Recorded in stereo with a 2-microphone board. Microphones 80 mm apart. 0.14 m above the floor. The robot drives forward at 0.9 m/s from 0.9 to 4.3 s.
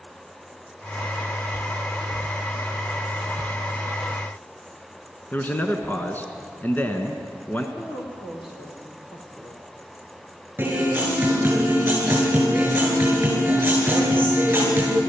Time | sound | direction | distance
5.3 | a man speaking | 20° left (ahead or behind) | 1.5 m
7.8 | a woman speaking | 70° left (ahead or behind) | 5 m
10.6 | a guitar | 25° right (ahead or behind) | 8.5 m